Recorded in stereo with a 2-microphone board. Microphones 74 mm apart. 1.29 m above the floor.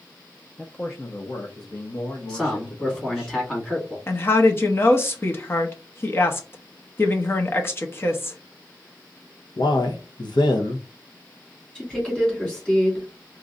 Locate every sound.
0.6 s a man speaking: 10° left (ahead or behind), 0.5 m; by 3.3 s 75° left (ahead or behind), 2 m
2.3 s a man speaking: 15° left (ahead or behind), 2 m
4.1 s a woman speaking: 35° left (ahead or behind), 0.6 m
9.6 s a man speaking: 80° left, 0.9 m
11.8 s a woman speaking: 10° left (ahead or behind), 2.5 m